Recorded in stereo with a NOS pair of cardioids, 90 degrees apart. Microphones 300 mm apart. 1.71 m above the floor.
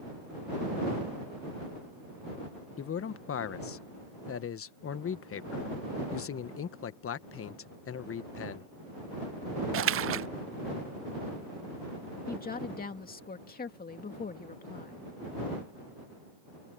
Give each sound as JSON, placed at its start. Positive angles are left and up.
{"t": 2.8, "sound": "a man speaking", "azimuth_deg": 45}
{"t": 9.7, "sound": "a splash", "azimuth_deg": -45}
{"t": 12.3, "sound": "a woman speaking", "azimuth_deg": 30}